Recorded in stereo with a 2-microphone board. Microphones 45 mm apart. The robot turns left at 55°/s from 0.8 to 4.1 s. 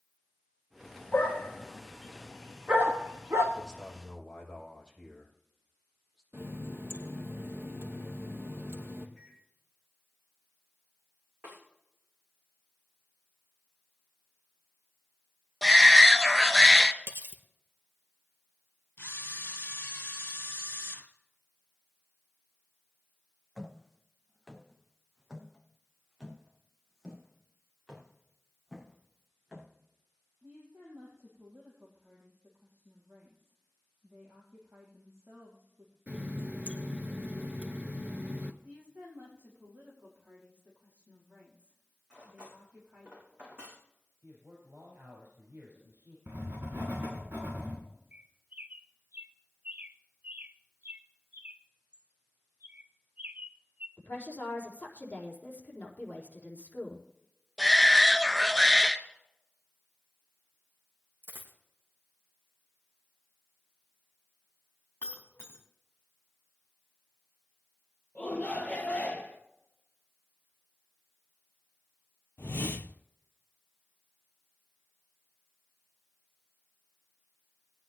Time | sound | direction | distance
1.1 | a dog barking | 40° left (ahead or behind) | 2.5 m
3.5 | a man speaking | 170° right | 5 m
6.3 | a running tap | 50° right (ahead or behind) | 2 m
9.2 | a microwave | 10° left (ahead or behind) | 3.5 m
11.4 | a snare drum | 35° right (ahead or behind) | 7 m
15.6 | a shout | centre (ahead or behind) | 1.5 m
17.1 | cutlery clinking | 55° right (ahead or behind) | 1.5 m
19.0 | a camera shutter | 60° left (ahead or behind) | 2 m
23.6 | footsteps | 5° left (ahead or behind) | 2 m
30.4 | a woman speaking | 35° right (ahead or behind) | 4 m
36.1 | a running tap | 35° right (ahead or behind) | 1.1 m
38.6 | a woman speaking | 30° right (ahead or behind) | 5.5 m
42.1 | cutlery clinking | 20° right (ahead or behind) | 4.5 m
44.2 | a man speaking | 60° right (ahead or behind) | 5.5 m
46.3 | writing | 60° right (ahead or behind) | 7 m
48.1 | a bird | 35° right (ahead or behind) | 0.9 m
54.0 | a woman speaking | 35° left (ahead or behind) | 4.5 m
57.6 | a shout | centre (ahead or behind) | 1.3 m
61.2 | a dropped coin | 50° right (ahead or behind) | 2.5 m
65.0 | breaking glass | 60° left (ahead or behind) | 3.5 m
68.2 | a shout | 35° left (ahead or behind) | 2 m
72.4 | a whoosh | 60° left (ahead or behind) | 0.6 m